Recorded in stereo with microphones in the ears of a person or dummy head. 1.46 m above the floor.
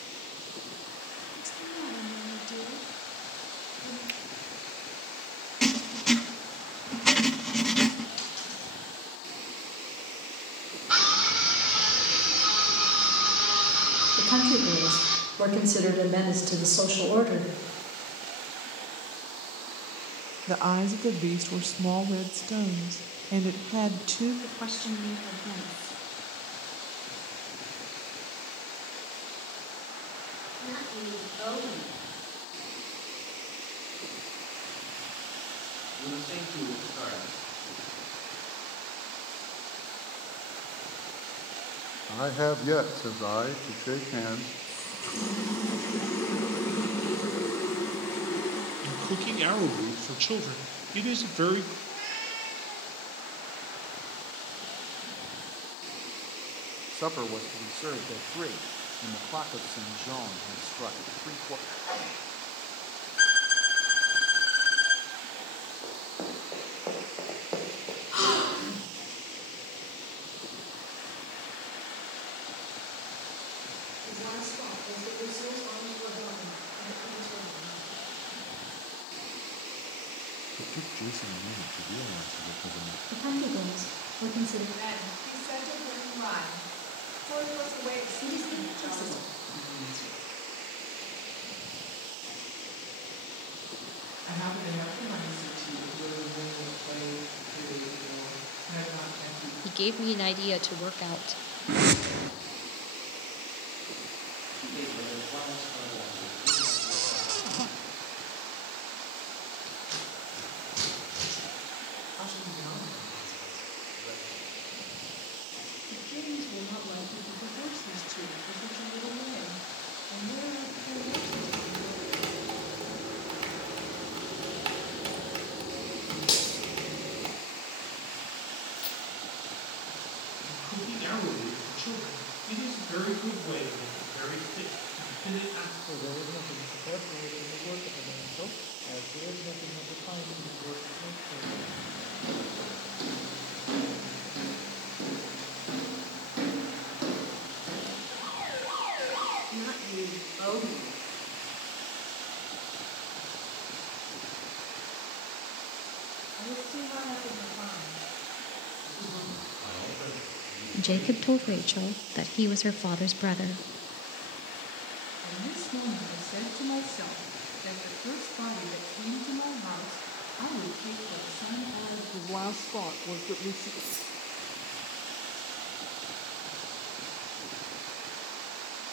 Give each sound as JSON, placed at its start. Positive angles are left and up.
{"t": 1.4, "sound": "a woman speaking", "side_deg": 65, "distance_m": 2.5}
{"t": 4.1, "sound": "a finger snap", "side_deg": -10, "distance_m": 1.1}
{"t": 5.6, "sound": "writing", "side_deg": 5, "distance_m": 0.7}
{"t": 8.2, "sound": "a dropped coin", "side_deg": 35, "distance_m": 6.0}
{"t": 10.9, "sound": "a scream", "side_deg": 0, "distance_m": 7.5}
{"t": 14.2, "sound": "a woman speaking", "side_deg": -55, "distance_m": 3.0}
{"t": 20.5, "sound": "a woman speaking", "side_deg": -35, "distance_m": 0.7}
{"t": 24.4, "sound": "a woman speaking", "side_deg": 5, "distance_m": 2.0}
{"t": 30.6, "sound": "a woman speaking", "side_deg": 5, "distance_m": 8.0}
{"t": 36.0, "sound": "a man speaking", "side_deg": 5, "distance_m": 4.5}
{"t": 42.1, "sound": "a man speaking", "side_deg": 15, "distance_m": 0.8}
{"t": 44.7, "sound": "a running tap", "side_deg": 10, "distance_m": 0.8}
{"t": 48.8, "sound": "a man speaking", "side_deg": -30, "distance_m": 0.9}
{"t": 51.8, "sound": "a cat meowing", "side_deg": -70, "distance_m": 4.0}
{"t": 56.9, "sound": "a man speaking", "side_deg": -5, "distance_m": 0.9}
{"t": 61.7, "sound": "a sneeze", "side_deg": 15, "distance_m": 7.5}
{"t": 63.2, "sound": "a violin", "side_deg": 55, "distance_m": 0.5}
{"t": 65.8, "sound": "running footsteps", "side_deg": -15, "distance_m": 5.0}
{"t": 68.1, "sound": "a gasp", "side_deg": 80, "distance_m": 5.5}
{"t": 74.1, "sound": "a woman speaking", "side_deg": -35, "distance_m": 5.0}
{"t": 80.6, "sound": "a man speaking", "side_deg": 65, "distance_m": 0.8}
{"t": 83.1, "sound": "a woman speaking", "side_deg": -85, "distance_m": 1.5}
{"t": 84.8, "sound": "a woman speaking", "side_deg": -60, "distance_m": 5.0}
{"t": 88.2, "sound": "a woman speaking", "side_deg": 45, "distance_m": 3.5}
{"t": 94.2, "sound": "a woman speaking", "side_deg": -60, "distance_m": 6.0}
{"t": 99.6, "sound": "a woman speaking", "side_deg": 40, "distance_m": 0.5}
{"t": 101.7, "sound": "a whoosh", "side_deg": -55, "distance_m": 0.7}
{"t": 104.6, "sound": "a man speaking", "side_deg": 10, "distance_m": 8.0}
{"t": 106.5, "sound": "a cupboard door", "side_deg": -70, "distance_m": 0.8}
{"t": 109.7, "sound": "scissors", "side_deg": -65, "distance_m": 6.0}
{"t": 112.2, "sound": "a man speaking", "side_deg": -80, "distance_m": 4.0}
{"t": 115.9, "sound": "a woman speaking", "side_deg": 50, "distance_m": 2.5}
{"t": 121.0, "sound": "typing on a keyboard", "side_deg": -30, "distance_m": 2.0}
{"t": 126.3, "sound": "breaking glass", "side_deg": 30, "distance_m": 3.0}
{"t": 128.8, "sound": "keys jangling", "side_deg": 30, "distance_m": 1.7}
{"t": 130.5, "sound": "a man speaking", "side_deg": 30, "distance_m": 6.5}
{"t": 135.9, "sound": "a man speaking", "side_deg": 25, "distance_m": 1.6}
{"t": 141.4, "sound": "footsteps", "side_deg": -60, "distance_m": 3.5}
{"t": 148.1, "sound": "an alarm", "side_deg": 65, "distance_m": 4.0}
{"t": 149.5, "sound": "a woman speaking", "side_deg": -80, "distance_m": 3.0}
{"t": 156.4, "sound": "a woman speaking", "side_deg": -10, "distance_m": 3.0}
{"t": 158.8, "sound": "a man speaking", "side_deg": -55, "distance_m": 7.5}
{"t": 160.7, "sound": "a woman speaking", "side_deg": 45, "distance_m": 0.5}
{"t": 165.2, "sound": "a woman speaking", "side_deg": 60, "distance_m": 1.8}
{"t": 172.1, "sound": "a woman speaking", "side_deg": 15, "distance_m": 0.6}
{"t": 173.8, "sound": "cutlery clinking", "side_deg": -25, "distance_m": 1.6}